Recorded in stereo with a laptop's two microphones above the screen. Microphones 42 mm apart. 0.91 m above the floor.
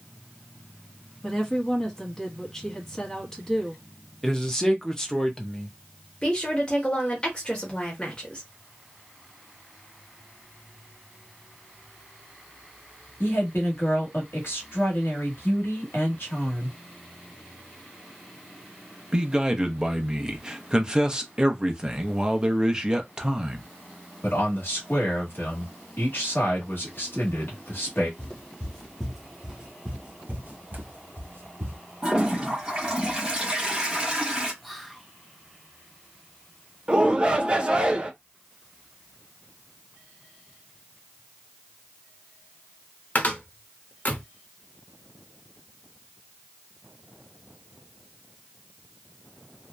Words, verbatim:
But every one of them did what she had set out to do. It is a sacred story to me. Be sure to take along an extra supply of matches. He had been a girl of extraordinary beauty and charm. Be guided by me. Confess everything while there is yet time. But on the square of them, each side was extended the space.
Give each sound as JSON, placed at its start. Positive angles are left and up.
{"t": 1.2, "sound": "a woman speaking", "side_deg": 10, "distance_m": 1.3}
{"t": 4.2, "sound": "a man speaking", "side_deg": 15, "distance_m": 0.8}
{"t": 6.2, "sound": "a woman speaking", "side_deg": 20, "distance_m": 0.8}
{"t": 13.2, "sound": "a woman speaking", "side_deg": 65, "distance_m": 1.2}
{"t": 19.1, "sound": "a man speaking", "side_deg": -20, "distance_m": 0.7}
{"t": 24.2, "sound": "a man speaking", "side_deg": 60, "distance_m": 1.2}
{"t": 28.2, "sound": "footsteps", "side_deg": 20, "distance_m": 1.2}
{"t": 32.0, "sound": "a toilet flushing", "side_deg": -20, "distance_m": 1.1}
{"t": 34.6, "sound": "whispering", "side_deg": 0, "distance_m": 0.7}
{"t": 36.9, "sound": "a shout", "side_deg": -25, "distance_m": 0.7}
{"t": 43.1, "sound": "a cupboard door", "side_deg": 45, "distance_m": 0.7}